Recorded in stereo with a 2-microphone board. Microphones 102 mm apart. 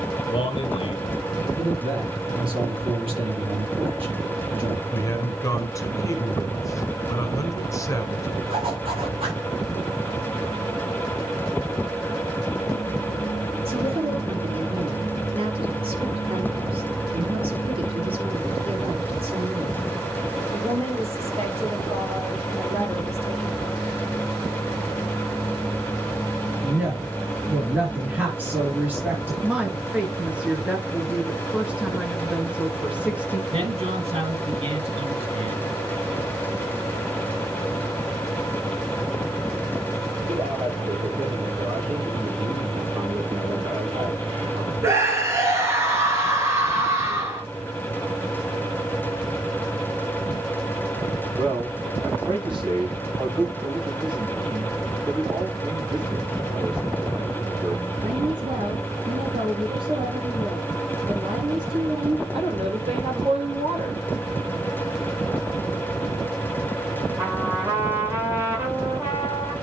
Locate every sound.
0.3 s a man speaking: 55° left (ahead or behind), 1.9 m
1.6 s a man speaking: 60° right (ahead or behind), 4.5 m
4.9 s a man speaking: 30° left (ahead or behind), 1.8 m
8.5 s a zipper: 60° right (ahead or behind), 6 m
13.7 s a woman speaking: 60° right (ahead or behind), 5 m
20.5 s a woman speaking: 65° right (ahead or behind), 4 m
26.6 s a woman speaking: 15° right (ahead or behind), 4.5 m
29.4 s a woman speaking: 10° right (ahead or behind), 2.5 m
33.5 s a man speaking: 65° right (ahead or behind), 3.5 m
40.3 s a man speaking: 55° right (ahead or behind), 6.5 m
44.8 s a scream: 25° right (ahead or behind), 3.5 m
51.4 s a man speaking: 45° right (ahead or behind), 6.5 m
58.0 s a woman speaking: 50° right (ahead or behind), 7 m
62.3 s a woman speaking: 70° right (ahead or behind), 4 m
67.2 s a trumpet: 25° right (ahead or behind), 5 m